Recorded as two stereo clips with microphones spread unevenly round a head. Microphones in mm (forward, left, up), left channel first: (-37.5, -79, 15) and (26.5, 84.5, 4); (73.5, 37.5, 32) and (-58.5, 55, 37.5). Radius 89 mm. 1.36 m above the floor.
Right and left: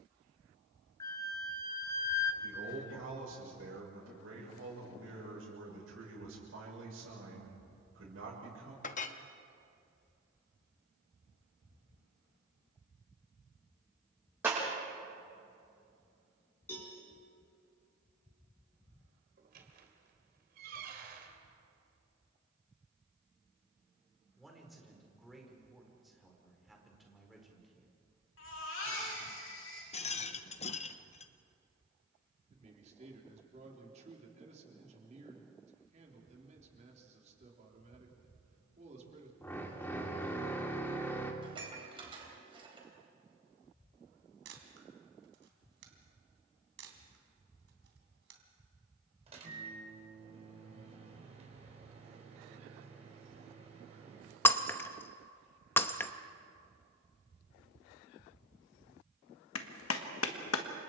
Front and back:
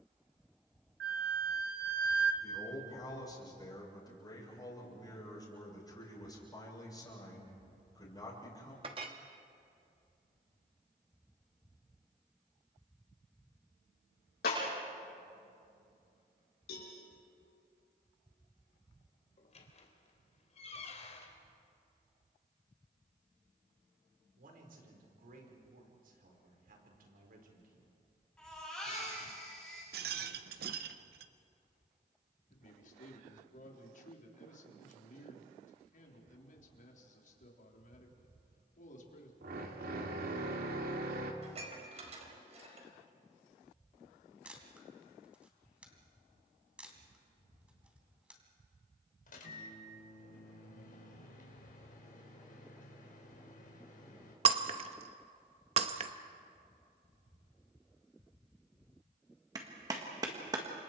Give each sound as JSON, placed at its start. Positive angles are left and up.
{"t": 1.0, "sound": "a flute", "azimuth_deg": 180, "distance_m": 1.5}
{"t": 2.4, "sound": "a man speaking", "azimuth_deg": 55, "distance_m": 7.0}
{"t": 8.8, "sound": "a clink", "azimuth_deg": -135, "distance_m": 1.0}
{"t": 14.4, "sound": "breaking glass", "azimuth_deg": -10, "distance_m": 8.0}
{"t": 16.7, "sound": "a cowbell", "azimuth_deg": -35, "distance_m": 5.0}
{"t": 19.4, "sound": "a squeak", "azimuth_deg": 30, "distance_m": 2.5}
{"t": 24.4, "sound": "a man speaking", "azimuth_deg": 160, "distance_m": 4.5}
{"t": 28.4, "sound": "a baby crying", "azimuth_deg": -95, "distance_m": 8.5}
{"t": 29.9, "sound": "a rattle", "azimuth_deg": -165, "distance_m": 0.8}
{"t": 32.5, "sound": "a man speaking", "azimuth_deg": 15, "distance_m": 3.5}
{"t": 39.4, "sound": "a drill", "azimuth_deg": 170, "distance_m": 2.0}
{"t": 41.4, "sound": "dishes clattering", "azimuth_deg": 135, "distance_m": 4.5}
{"t": 44.5, "sound": "a camera shutter", "azimuth_deg": 90, "distance_m": 3.5}
{"t": 49.3, "sound": "a microwave", "azimuth_deg": 10, "distance_m": 4.0}
{"t": 54.5, "sound": "breaking glass", "azimuth_deg": 180, "distance_m": 0.7}
{"t": 59.5, "sound": "a clap", "azimuth_deg": -120, "distance_m": 1.5}